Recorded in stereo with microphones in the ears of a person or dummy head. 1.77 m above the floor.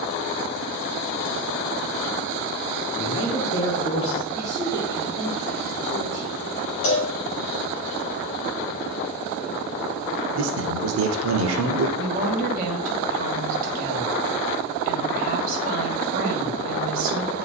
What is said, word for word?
United Air Force decided to contract O T. This then was the explanation that we wander down to the pond together, and perhaps find ground in this snow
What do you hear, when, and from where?
2.9 s a man speaking: 30° left (ahead or behind), 1.5 m
4.3 s a woman speaking: 10° left (ahead or behind), 3 m
6.8 s a cowbell: 40° left (ahead or behind), 1.6 m
10.3 s a man speaking: 65° right (ahead or behind), 0.9 m
12.0 s a woman speaking: 50° right (ahead or behind), 1.8 m